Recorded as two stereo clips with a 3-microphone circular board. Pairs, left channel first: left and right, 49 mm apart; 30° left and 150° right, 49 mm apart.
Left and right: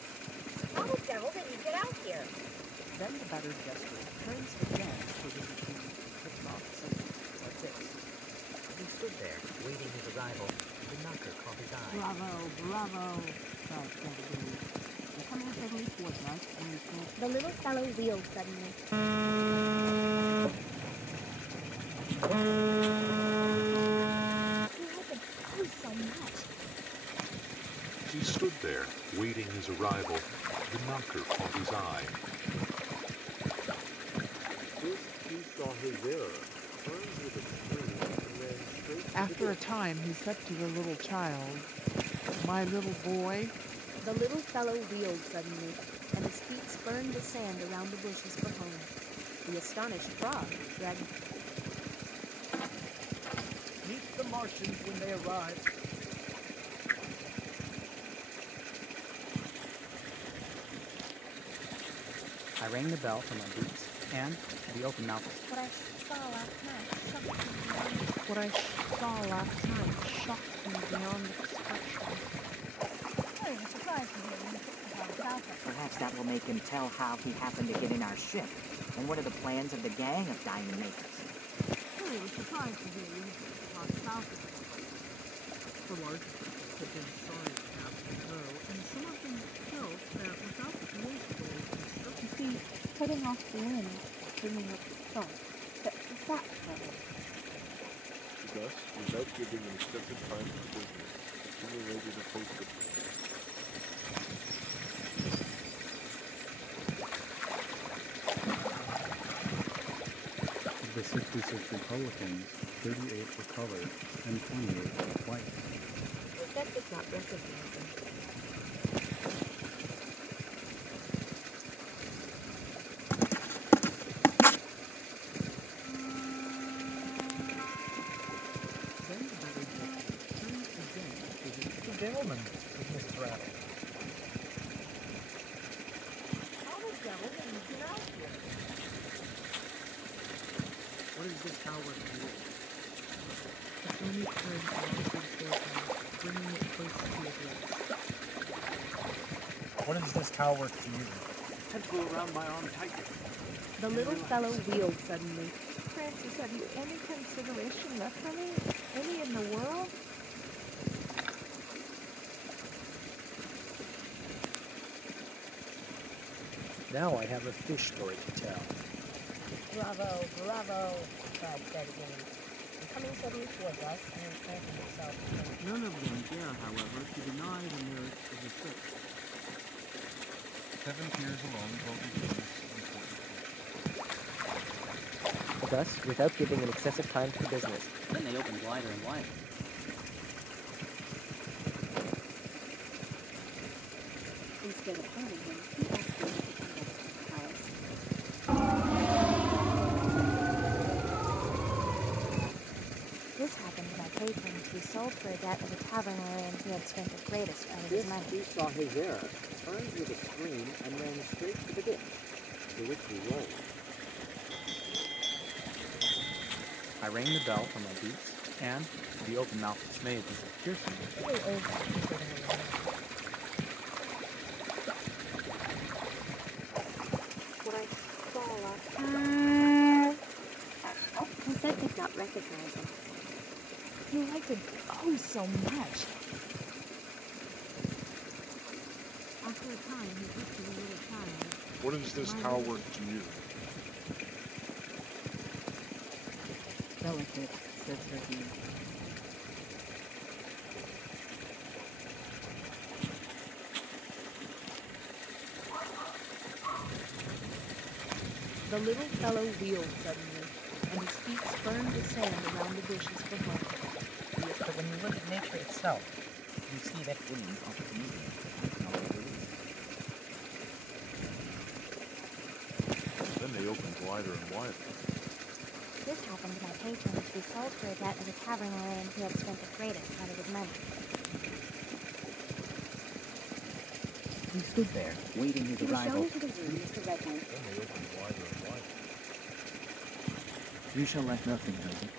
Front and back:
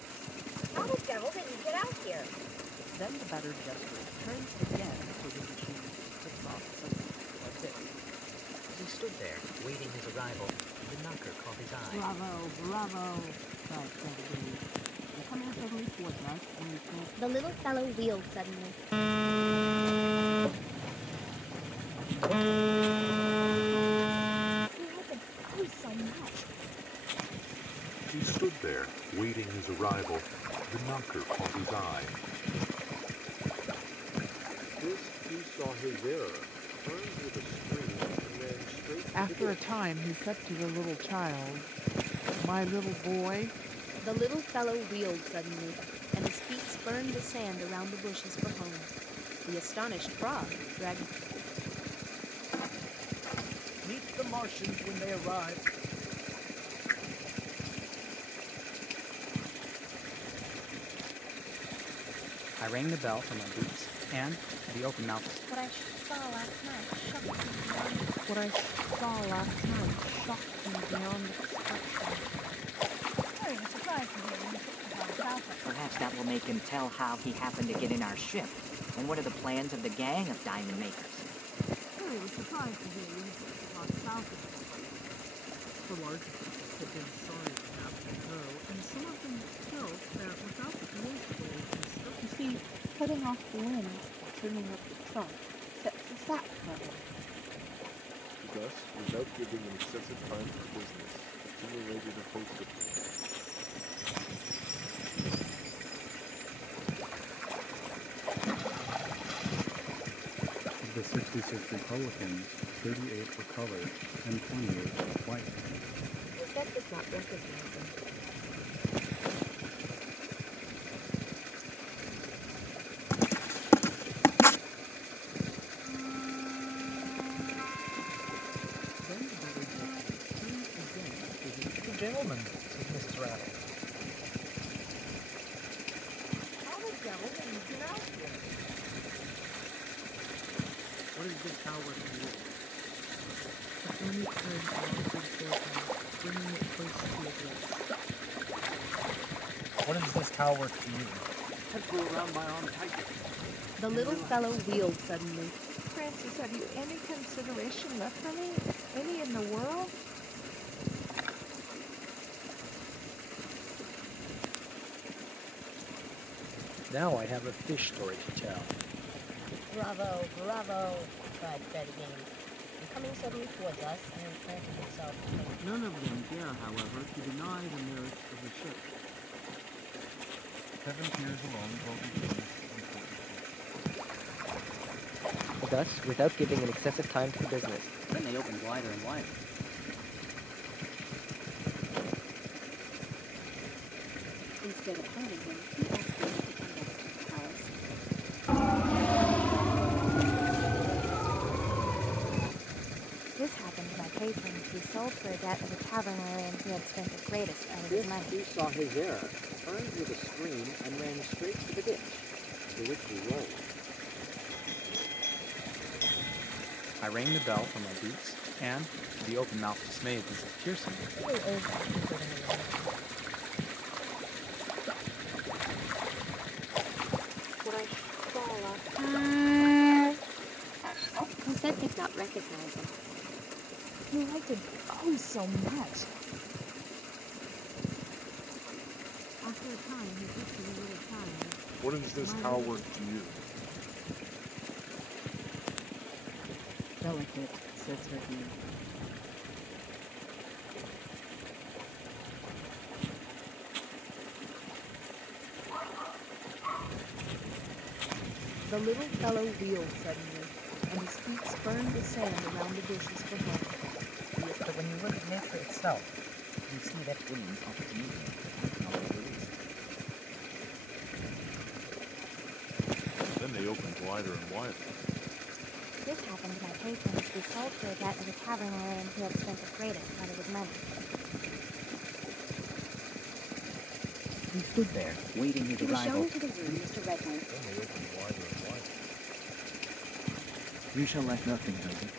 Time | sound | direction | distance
0.7 | a woman speaking | 30° right | ?
2.9 | a woman speaking | 80° left | ?
8.7 | a man speaking | 45° right | ?
11.9 | a woman speaking | 60° left | ?
17.2 | a woman speaking | 115° left | ?
18.9 | a phone buzzing | 70° right | ?
24.8 | a woman speaking | 170° right | ?
28.1 | a man speaking | 5° right | ?
34.6 | a man speaking | 105° left | ?
39.1 | a woman speaking | 160° left | ?
44.0 | a woman speaking | 75° right | ?
52.5 | a clunk | 40° left | ?
53.8 | a man speaking | 50° right | ?
55.6 | a whoosh | 55° left | ?
62.6 | a man speaking | 65° right | ?
65.5 | a woman speaking | 100° left | ?
68.3 | a woman speaking | 5° left | ?
73.4 | a woman speaking | 70° left | ?
75.7 | a man speaking | 100° left | ?
82.0 | a woman speaking | 10° left | ?
85.9 | a woman speaking | 60° left | ?
92.2 | a woman speaking | 125° left | ?
98.4 | a man speaking | 145° right | ?
102.8 | a chime | 35° left | ?
108.4 | a toilet flushing | 130° left | ?
110.8 | a man speaking | 70° left | ?
116.3 | a woman speaking | 50° left | ?
123.1 | writing | 55° left | ?
125.8 | a flute | 120° left | ?
129.0 | a woman speaking | 35° left | ?
131.8 | a man speaking | 50° right | ?
136.7 | a woman speaking | 80° left | ?
141.2 | a man speaking | 75° left | ?
143.8 | a woman speaking | 55° left | ?
149.9 | a man speaking | 65° left | ?
151.7 | a man speaking | 155° left | ?
153.8 | a woman speaking | 45° right | ?
155.9 | a woman speaking | 45° right | ?
161.1 | cutlery clinking | 140° right | ?
166.9 | a man speaking | 95° right | ?
169.7 | a woman speaking | 110° left | ?
175.6 | a man speaking | 100° left | ?
180.8 | a man speaking | 10° left | ?
185.6 | a man speaking | 100° right | ?
188.1 | a man speaking | 20° right | ?
194.6 | a woman speaking | 30° right | ?
198.5 | a siren | 30° right | ?
203.4 | a woman speaking | 80° left | ?
207.7 | a man speaking | 90° left | ?
214.5 | a bell | 5° right | ?
217.0 | a man speaking | 50° right | ?
221.2 | a woman speaking | straight ahead | ?
227.7 | a woman speaking | 95° left | ?
229.0 | a shout | 125° left | ?
231.4 | a woman speaking | 130° left | ?
234.1 | a woman speaking | 160° right | ?
239.4 | a woman speaking | 35° left | ?
241.8 | a man speaking | 10° left | ?
247.0 | a woman speaking | 45° left | ?
255.7 | a shout | 100° left | ?
258.7 | a woman speaking | 160° right | ?
264.7 | a man speaking | 10° left | ?
267.3 | a man speaking | 125° right | ?
273.4 | a man speaking | 80° left | ?
276.1 | a woman speaking | 155° left | ?
284.5 | a man speaking | 75° left | ?
285.8 | a woman speaking | 60° right | ?
287.5 | a man speaking | 10° right | ?
290.9 | a man speaking | 110° right | ?